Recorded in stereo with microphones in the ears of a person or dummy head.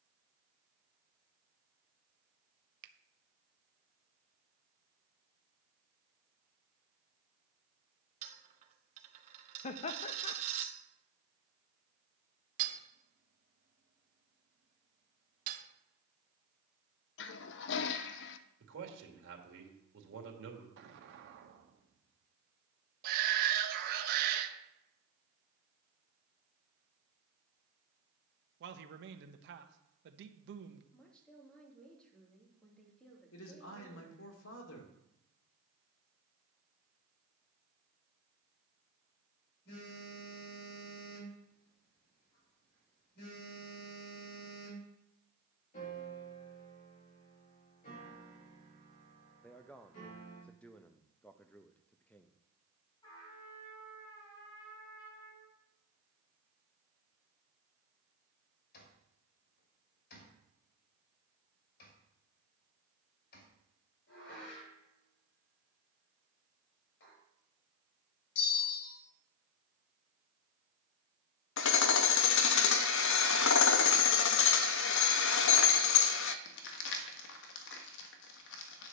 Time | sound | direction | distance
2.8 | a finger snap | 45° right (ahead or behind) | 0.7 m
8.2 | a dropped coin | 30° right (ahead or behind) | 1.3 m
9.6 | laughter | 30° left (ahead or behind) | 0.5 m
12.6 | hammering | 40° right (ahead or behind) | 1.4 m
17.2 | a toilet flushing | 70° left (ahead or behind) | 0.6 m
18.6 | a man speaking | 60° right (ahead or behind) | 2.5 m
20.8 | an explosion | 60° right (ahead or behind) | 1.3 m
23.0 | a shout | 50° right (ahead or behind) | 1.8 m
28.6 | a man speaking | 55° right (ahead or behind) | 1.2 m
30.9 | a woman speaking | 10° left (ahead or behind) | 3 m
33.3 | a man speaking | 80° left | 2 m
39.6 | a phone buzzing | 65° left (ahead or behind) | 5 m
45.7 | a piano | 45° left (ahead or behind) | 6.5 m
49.4 | a man speaking | centre (ahead or behind) | 0.6 m
53.0 | a trumpet | 30° left (ahead or behind) | 5.5 m
58.7 | an alarm clock | 65° left (ahead or behind) | 2.5 m
64.1 | dishes clattering | 75° left (ahead or behind) | 5 m
68.3 | a bell | 70° left (ahead or behind) | 3.5 m
71.6 | hammering | 60° left (ahead or behind) | 0.7 m
76.5 | crumpling | 75° left (ahead or behind) | 1.4 m